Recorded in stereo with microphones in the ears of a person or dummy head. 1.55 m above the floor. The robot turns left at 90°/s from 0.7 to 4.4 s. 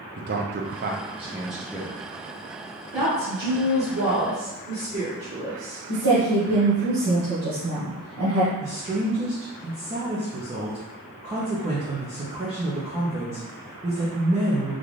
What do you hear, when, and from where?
0.2 s a man speaking: 50° right (ahead or behind), 0.7 m; by 1.9 s 25° left (ahead or behind), 0.7 m
2.9 s a woman speaking: 15° right, 1.5 m; by 5.8 s 150° right, 1.5 m
5.9 s a woman speaking: 85° right, 1.3 m
8.6 s a woman speaking: 25° right (ahead or behind), 0.8 m